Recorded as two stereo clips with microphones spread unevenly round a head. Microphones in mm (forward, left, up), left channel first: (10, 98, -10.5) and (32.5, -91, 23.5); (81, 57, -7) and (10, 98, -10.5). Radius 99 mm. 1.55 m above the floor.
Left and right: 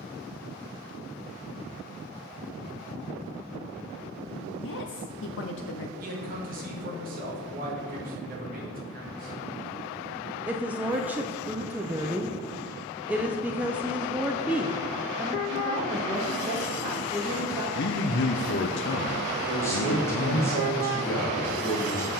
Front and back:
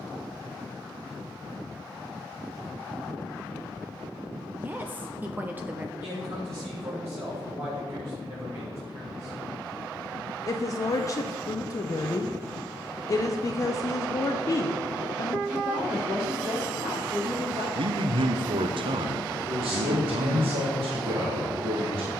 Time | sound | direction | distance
4.6 | a woman speaking | 80° left | 0.8 m
6.0 | a man speaking | 135° right | 2.5 m
10.5 | a woman speaking | 15° right | 0.6 m
15.5 | a woman speaking | 150° right | 3.5 m
17.8 | a man speaking | 135° left | 0.6 m
19.5 | a man speaking | 175° left | 2 m